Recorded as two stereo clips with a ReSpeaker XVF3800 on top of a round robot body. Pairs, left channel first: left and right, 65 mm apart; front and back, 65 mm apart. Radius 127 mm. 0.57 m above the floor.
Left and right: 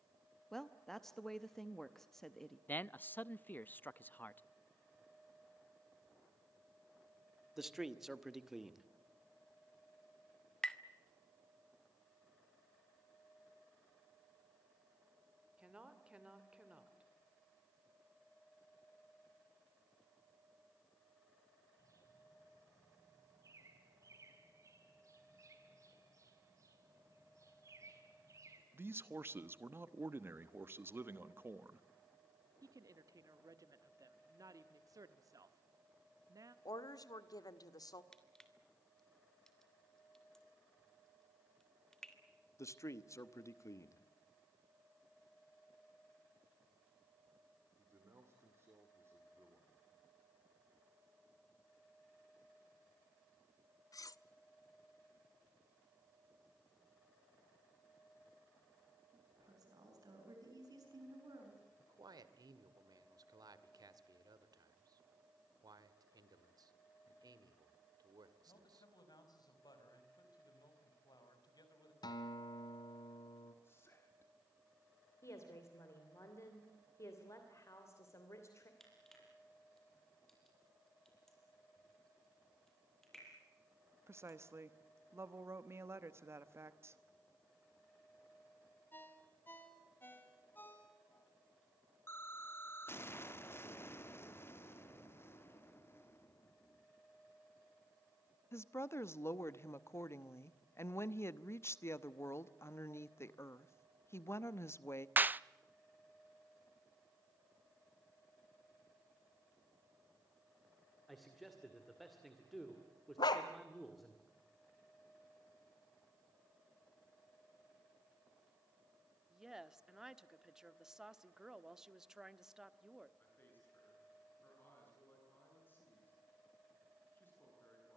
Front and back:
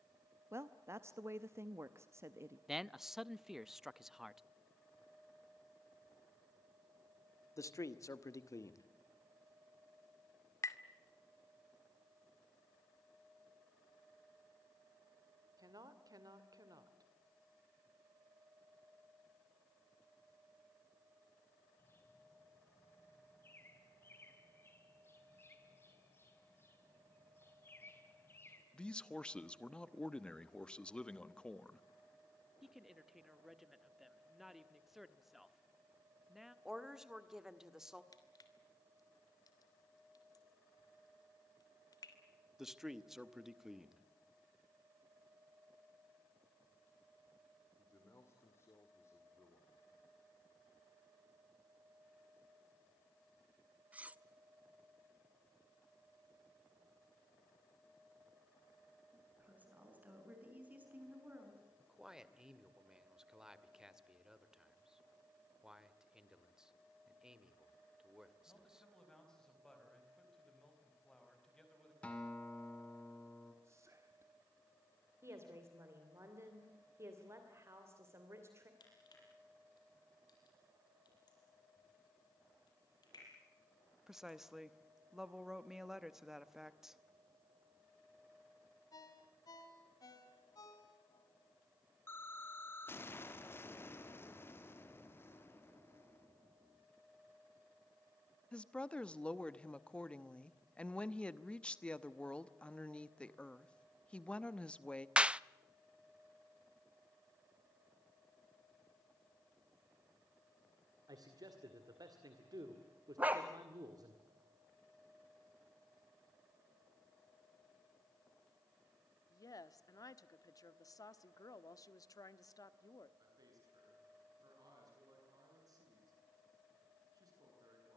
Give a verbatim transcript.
Well, that's the way the thing works, said the idiot. Then a sudden fear struck his heart. The streets are pretty clean. Cannot, cannot, cannot. These horses were not ordinary horses living on corn. He can entertain a regiment of them, not even exert himself. Now, orders were given to the sultan. The streets are pretty clean. He denounced himself as a villain. It was also over the easiest thing in the world. A quiet, amiable man was Calliope Catesby at other times. Quiet indolence and amiable to worthlessness. Melt a couple of ounces of butter and put to the milk and flour together with a... He has raised money in London. He has let the house to some rich trick. Precisely. Lovell wrote me a letter to that effect. His brothers lowered him accordingly, and when he had reached the other world underneath the earth, he went on his way. I suggested that the best thing to do was to take my mules and... Yes, and I took a picture of the saucy girl while she was trying to stop yours. I faced her. Her eyes were like violet seeds. She spoke very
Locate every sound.
0.5 s a woman speaking: 170° left, 0.9 m
2.7 s a man speaking: 105° left, 0.6 m
7.6 s a man speaking: 5° right, 1.5 m
10.6 s tapping: 15° left, 1.5 m
15.6 s a woman speaking: 165° right, 2 m
21.8 s a bird: 50° right, 3.5 m
28.7 s a man speaking: 65° right, 1.3 m
32.6 s a woman speaking: 95° right, 1.4 m
36.6 s a woman speaking: 100° left, 1.6 m
38.1 s crushing: 10° left, 3 m
42.6 s a man speaking: 100° left, 1.3 m
47.8 s a man speaking: 45° right, 2.5 m
53.9 s cutlery clinking: 115° left, 0.6 m
59.1 s a woman speaking: 115° right, 7 m
61.8 s a man speaking: 100° right, 1.9 m
68.5 s a man speaking: 80° left, 4.5 m
72.0 s a guitar: 75° left, 1.2 m
73.6 s whispering: 140° left, 1.5 m
75.2 s a woman speaking: 135° left, 3 m
78.8 s crushing: 5° left, 7 m
84.1 s a woman speaking: 100° right, 1.2 m
88.9 s a ringtone: 30° left, 3 m
92.1 s an explosion: 45° left, 2 m
98.5 s a woman speaking: 65° left, 1.1 m
105.2 s a clap: 120° right, 0.5 m
111.1 s a man speaking: straight behind, 2 m
113.2 s a dog barking: 110° left, 0.8 m
119.3 s a woman speaking: 10° right, 1.2 m
123.2 s a man speaking: 155° left, 8.5 m